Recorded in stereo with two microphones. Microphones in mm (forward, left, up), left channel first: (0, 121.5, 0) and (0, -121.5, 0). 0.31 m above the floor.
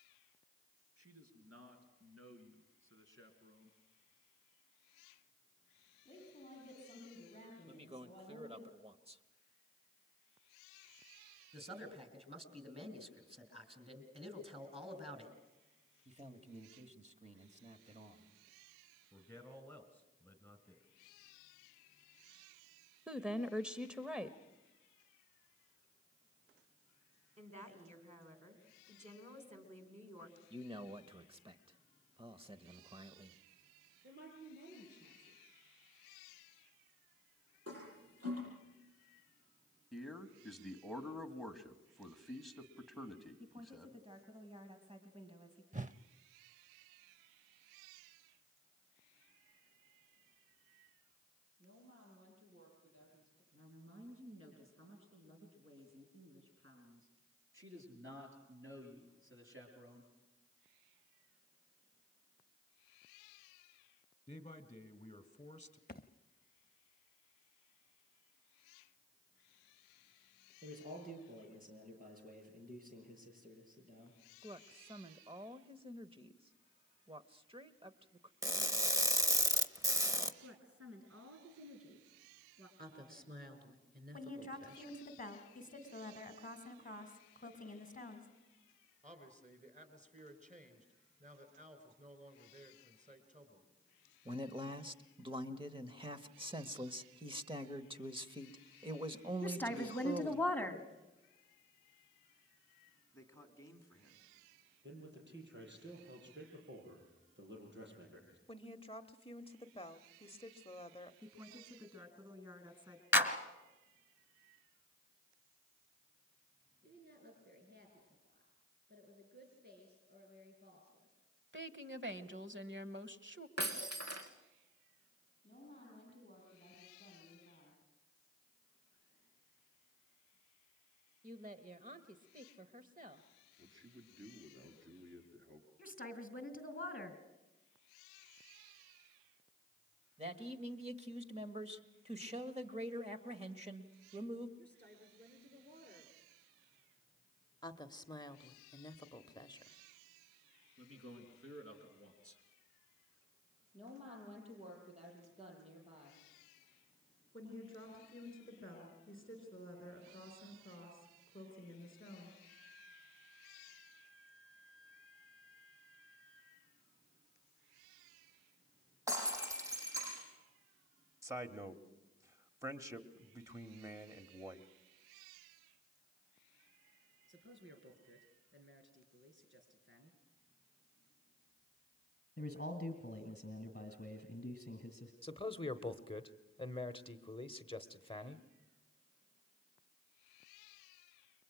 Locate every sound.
1.0 s a man speaking: 70° right (ahead or behind), 4 m; by 3.8 s 35° right (ahead or behind), 3 m
6.0 s a woman speaking: 25° left (ahead or behind), 9 m
7.7 s a man speaking: 25° right (ahead or behind), 0.9 m
11.5 s a man speaking: 25° right (ahead or behind), 3.5 m
16.1 s a man speaking: 30° right (ahead or behind), 1.8 m
19.1 s a man speaking: 10° left (ahead or behind), 1.7 m
23.1 s a woman speaking: 5° right (ahead or behind), 0.9 m
27.4 s a woman speaking: 30° right (ahead or behind), 3 m
30.5 s a man speaking: 20° right (ahead or behind), 0.9 m
34.0 s a woman speaking: 45° right (ahead or behind), 8 m
37.7 s a toilet flushing: 75° right (ahead or behind), 9 m
39.9 s a man speaking: centre (ahead or behind), 1.7 m
43.4 s a woman speaking: 25° right (ahead or behind), 2 m
45.7 s a whoosh: 30° right (ahead or behind), 0.6 m
51.6 s a woman speaking: 70° right (ahead or behind), 9.5 m
53.5 s a woman speaking: 60° right (ahead or behind), 4 m
57.5 s a man speaking: 55° right (ahead or behind), 6 m
64.3 s a man speaking: 20° left (ahead or behind), 1.4 m
65.9 s a thud: 40° left (ahead or behind), 0.6 m
70.6 s a man speaking: 35° right (ahead or behind), 7 m
74.4 s a woman speaking: 20° right (ahead or behind), 0.9 m
78.4 s crushing: 15° right (ahead or behind), 1.1 m
80.4 s a woman speaking: 75° right (ahead or behind), 3 m
82.8 s a woman speaking: 40° right (ahead or behind), 5 m
84.1 s a woman speaking: 35° left (ahead or behind), 1.9 m
89.0 s a man speaking: 30° right (ahead or behind), 3.5 m
94.2 s a man speaking: 20° right (ahead or behind), 1.0 m
99.4 s a woman speaking: 5° left (ahead or behind), 2.5 m
103.1 s a man speaking: 15° left (ahead or behind), 2.5 m
104.8 s a man speaking: 50° right (ahead or behind), 7 m
108.5 s a woman speaking: 25° left (ahead or behind), 1.0 m
111.2 s a woman speaking: 20° right (ahead or behind), 3.5 m
113.1 s a clap: 45° left (ahead or behind), 1.6 m
116.8 s a woman speaking: 40° right (ahead or behind), 4 m
121.5 s a woman speaking: 50° right (ahead or behind), 1.3 m
123.6 s breaking glass: 85° right, 2.5 m
125.4 s a woman speaking: 25° left (ahead or behind), 9.5 m
131.2 s a woman speaking: 35° right (ahead or behind), 1.0 m
133.6 s a man speaking: 50° right (ahead or behind), 4 m
135.8 s a woman speaking: 35° left (ahead or behind), 2.5 m
140.2 s a man speaking: 25° right (ahead or behind), 1.6 m
144.6 s a woman speaking: 45° right (ahead or behind), 5 m
147.6 s a woman speaking: 20° left (ahead or behind), 1.0 m
150.8 s a man speaking: 65° right (ahead or behind), 4.5 m
153.7 s a woman speaking: 25° right (ahead or behind), 9 m
157.3 s a woman speaking: 20° left (ahead or behind), 4.5 m
162.4 s a flute: 25° right (ahead or behind), 6.5 m
169.1 s breaking glass: 10° right (ahead or behind), 6 m
171.2 s a man speaking: 10° right (ahead or behind), 1.1 m
177.3 s a man speaking: 50° right (ahead or behind), 4 m
182.4 s a man speaking: 45° left (ahead or behind), 1.8 m
185.2 s a man speaking: 20° left (ahead or behind), 0.9 m